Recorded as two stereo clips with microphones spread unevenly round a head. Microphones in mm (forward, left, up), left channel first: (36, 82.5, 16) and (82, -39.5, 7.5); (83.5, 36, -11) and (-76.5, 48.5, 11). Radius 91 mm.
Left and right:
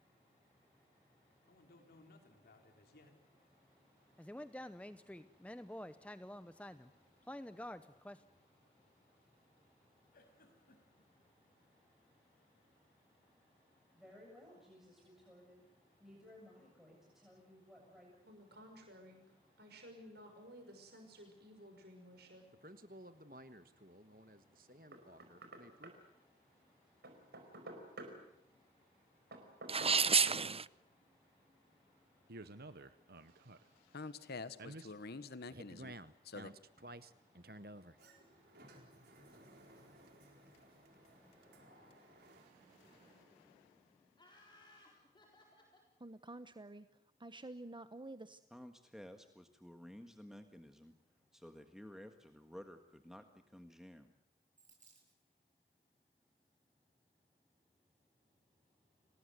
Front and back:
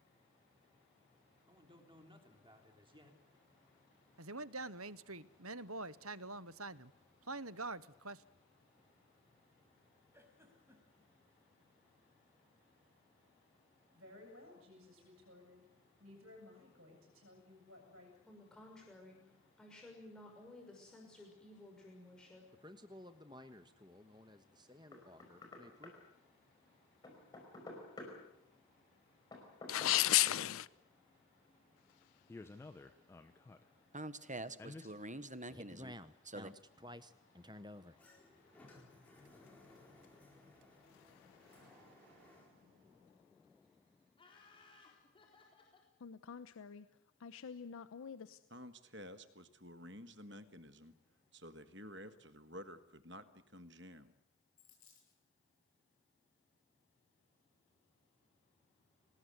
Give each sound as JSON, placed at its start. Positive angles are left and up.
{"t": 1.5, "sound": "a man speaking", "azimuth_deg": 115, "distance_m": 3.5}
{"t": 4.2, "sound": "a man speaking", "azimuth_deg": -165, "distance_m": 0.7}
{"t": 10.1, "sound": "a giggle", "azimuth_deg": 100, "distance_m": 5.5}
{"t": 13.9, "sound": "a woman speaking", "azimuth_deg": -155, "distance_m": 7.0}
{"t": 18.3, "sound": "a woman speaking", "azimuth_deg": -95, "distance_m": 6.0}
{"t": 22.5, "sound": "a man speaking", "azimuth_deg": -120, "distance_m": 1.1}
{"t": 24.9, "sound": "knocking", "azimuth_deg": -80, "distance_m": 5.0}
{"t": 29.7, "sound": "a sneeze", "azimuth_deg": -20, "distance_m": 0.7}
{"t": 32.3, "sound": "a man speaking", "azimuth_deg": -85, "distance_m": 0.9}
{"t": 33.9, "sound": "a man speaking", "azimuth_deg": 125, "distance_m": 1.3}
{"t": 35.5, "sound": "a man speaking", "azimuth_deg": -115, "distance_m": 0.7}
{"t": 38.0, "sound": "a sliding door", "azimuth_deg": -90, "distance_m": 4.5}
{"t": 44.2, "sound": "laughter", "azimuth_deg": 55, "distance_m": 4.0}
{"t": 46.0, "sound": "a woman speaking", "azimuth_deg": -10, "distance_m": 0.9}
{"t": 48.5, "sound": "a man speaking", "azimuth_deg": -160, "distance_m": 1.5}
{"t": 54.6, "sound": "a dropped coin", "azimuth_deg": -35, "distance_m": 10.0}